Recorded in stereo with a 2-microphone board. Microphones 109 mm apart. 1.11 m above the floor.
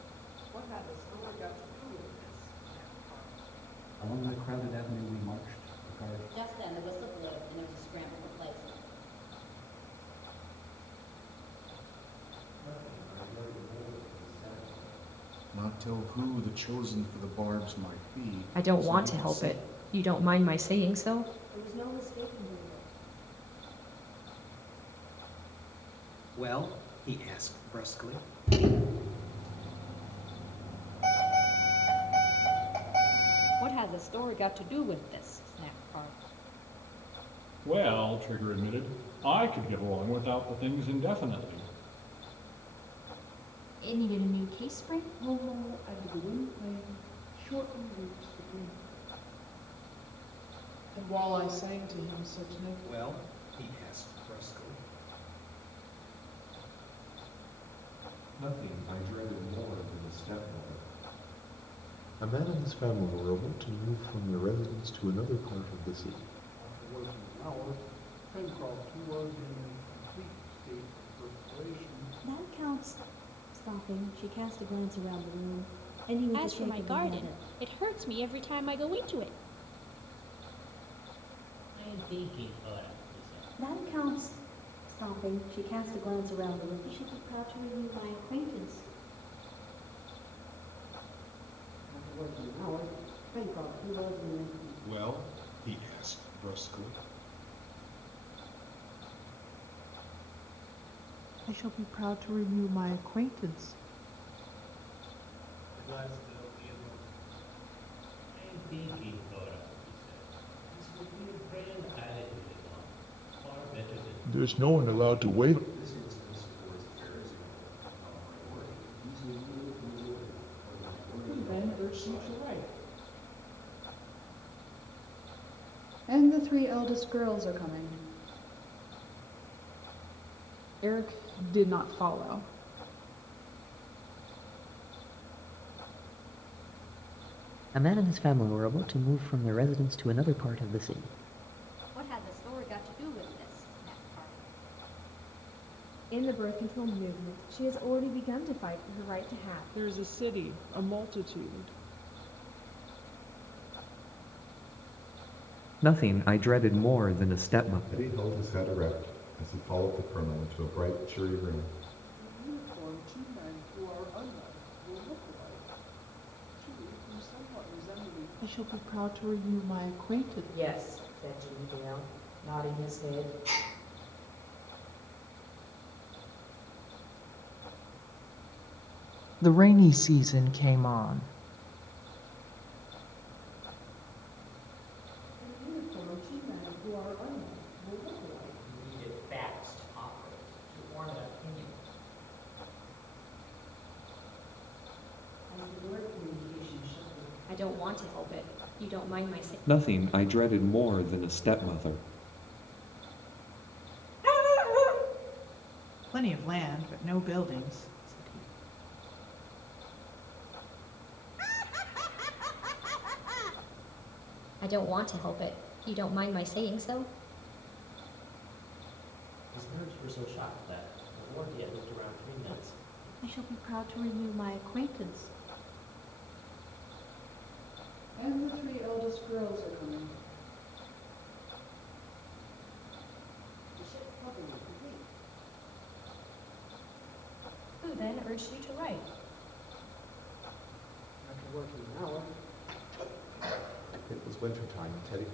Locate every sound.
0.5 s a woman speaking: 30° right (ahead or behind), 6 m; by 3.3 s centre (ahead or behind), 4 m
4.0 s a man speaking: 25° left (ahead or behind), 3.5 m
6.3 s a woman speaking: 70° right (ahead or behind), 8 m
12.6 s a man speaking: 35° right (ahead or behind), 9.5 m
15.5 s a man speaking: 55° right (ahead or behind), 2.0 m
18.6 s a woman speaking: 25° right (ahead or behind), 1.2 m
21.5 s a woman speaking: 65° right (ahead or behind), 5.5 m
26.4 s a man speaking: 20° left (ahead or behind), 1.5 m
28.5 s an alarm: 80° right, 4.5 m
33.6 s a woman speaking: 70° left (ahead or behind), 1.0 m
37.6 s a man speaking: 75° right (ahead or behind), 1.7 m
43.8 s a woman speaking: 35° left (ahead or behind), 1.7 m
45.2 s a woman speaking: 5° right (ahead or behind), 2.5 m
51.0 s a woman speaking: 45° right (ahead or behind), 4 m
52.8 s a man speaking: 15° right (ahead or behind), 4 m
58.4 s a man speaking: 65° right (ahead or behind), 7.5 m
62.2 s a man speaking: 40° left (ahead or behind), 1.6 m
66.5 s a man speaking: 10° right (ahead or behind), 4 m
72.2 s a woman speaking: 75° right (ahead or behind), 1.4 m
76.3 s a woman speaking: 55° right (ahead or behind), 0.6 m
81.7 s a man speaking: 70° right (ahead or behind), 4 m
83.6 s a woman speaking: 15° right (ahead or behind), 5.5 m
86.8 s a woman speaking: 85° right, 7.5 m
91.9 s a man speaking: 35° right (ahead or behind), 4.5 m
94.8 s a man speaking: 65° right (ahead or behind), 1.9 m
101.5 s a woman speaking: 25° right (ahead or behind), 0.6 m
105.8 s a man speaking: centre (ahead or behind), 4 m
108.3 s a man speaking: 5° right (ahead or behind), 9 m
114.2 s a man speaking: 45° right (ahead or behind), 0.7 m
115.7 s a man speaking: 40° right (ahead or behind), 8.5 m
121.3 s a woman speaking: 65° right (ahead or behind), 3 m
126.1 s a woman speaking: 40° right (ahead or behind), 1.6 m
130.8 s a woman speaking: 45° right (ahead or behind), 1.2 m
137.7 s a man speaking: 10° right (ahead or behind), 0.6 m
141.9 s a woman speaking: 5° left (ahead or behind), 2.5 m
146.1 s a woman speaking: 45° left (ahead or behind), 1.0 m
149.8 s a woman speaking: 55° right (ahead or behind), 0.6 m
155.8 s a man speaking: 20° left (ahead or behind), 0.7 m
157.9 s a man speaking: 25° left (ahead or behind), 3.5 m
162.2 s a woman speaking: 40° right (ahead or behind), 2.5 m
168.4 s a woman speaking: 40° right (ahead or behind), 1.4 m
170.5 s a woman speaking: 30° right (ahead or behind), 4.5 m
173.4 s a gasp: 70° right (ahead or behind), 3.5 m
179.4 s a woman speaking: 35° left (ahead or behind), 0.5 m
185.4 s a woman speaking: 50° right (ahead or behind), 5 m
188.7 s a man speaking: 15° right (ahead or behind), 9 m
195.5 s a woman speaking: 25° right (ahead or behind), 7.5 m
197.5 s a woman speaking: 10° right (ahead or behind), 5 m
199.7 s a man speaking: 80° left, 0.9 m
204.2 s a dog barking: 20° left (ahead or behind), 2.5 m
206.1 s a woman speaking: centre (ahead or behind), 1.5 m
211.4 s laughter: 30° left (ahead or behind), 1.4 m
214.6 s a woman speaking: 40° left (ahead or behind), 1.4 m
219.5 s a man speaking: 85° right, 5 m
223.2 s a woman speaking: 15° right (ahead or behind), 2 m
228.2 s a woman speaking: 75° right (ahead or behind), 8 m
233.8 s a man speaking: 70° right (ahead or behind), 2.5 m
237.8 s a woman speaking: 15° left (ahead or behind), 4.5 m
241.2 s a man speaking: 10° right (ahead or behind), 4.5 m
242.7 s a sneeze: 40° right (ahead or behind), 5 m
244.1 s a man speaking: 35° right (ahead or behind), 3 m